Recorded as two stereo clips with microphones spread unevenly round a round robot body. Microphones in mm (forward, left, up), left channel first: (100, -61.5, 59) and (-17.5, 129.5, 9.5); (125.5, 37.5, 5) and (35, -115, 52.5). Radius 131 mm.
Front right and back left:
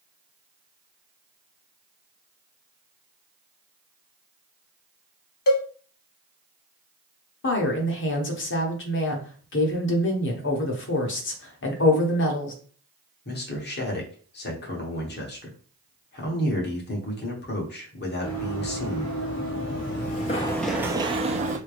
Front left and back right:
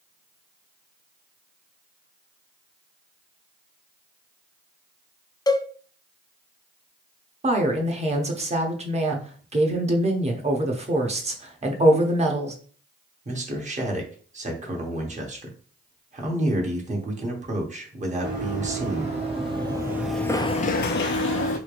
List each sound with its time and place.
5.5 s a cowbell: 15° right, 0.6 m
7.4 s a woman speaking: 65° right, 1.0 m
13.2 s a man speaking: 80° right, 1.1 m
18.2 s running footsteps: 85° right, 1.5 m; by 21.6 s 60° left, 0.8 m